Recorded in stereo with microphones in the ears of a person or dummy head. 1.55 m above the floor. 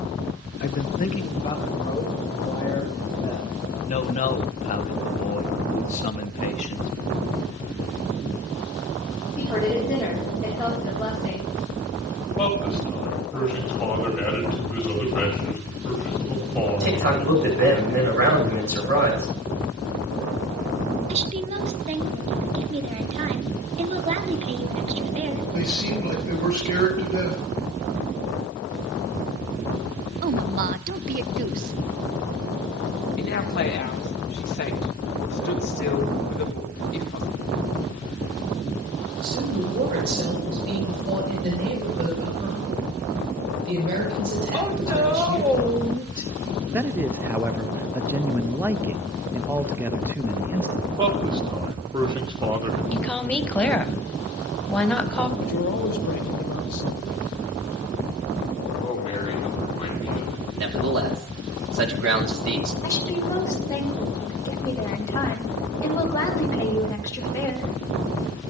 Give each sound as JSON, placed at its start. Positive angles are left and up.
{"t": 0.6, "sound": "a man speaking", "side_deg": 50, "distance_m": 0.7}
{"t": 3.9, "sound": "a man speaking", "side_deg": 35, "distance_m": 0.9}
{"t": 9.3, "sound": "a woman speaking", "side_deg": -5, "distance_m": 5.5}
{"t": 12.3, "sound": "a man speaking", "side_deg": 0, "distance_m": 7.0}
{"t": 16.8, "sound": "a man speaking", "side_deg": -60, "distance_m": 8.5}
{"t": 21.1, "sound": "a woman speaking", "side_deg": -35, "distance_m": 1.4}
{"t": 25.5, "sound": "a man speaking", "side_deg": -45, "distance_m": 5.5}
{"t": 30.2, "sound": "a woman speaking", "side_deg": -45, "distance_m": 0.5}
{"t": 33.2, "sound": "a woman speaking", "side_deg": 55, "distance_m": 1.5}
{"t": 39.2, "sound": "a woman speaking", "side_deg": -50, "distance_m": 4.5}
{"t": 44.5, "sound": "a woman speaking", "side_deg": -20, "distance_m": 2.0}
{"t": 46.7, "sound": "a man speaking", "side_deg": -15, "distance_m": 0.6}
{"t": 50.9, "sound": "a man speaking", "side_deg": -20, "distance_m": 1.3}
{"t": 52.9, "sound": "a woman speaking", "side_deg": 5, "distance_m": 1.2}
{"t": 55.4, "sound": "a man speaking", "side_deg": 60, "distance_m": 0.8}
{"t": 58.8, "sound": "a man speaking", "side_deg": 30, "distance_m": 4.0}
{"t": 60.5, "sound": "a man speaking", "side_deg": -75, "distance_m": 3.0}
{"t": 62.8, "sound": "a woman speaking", "side_deg": 20, "distance_m": 2.5}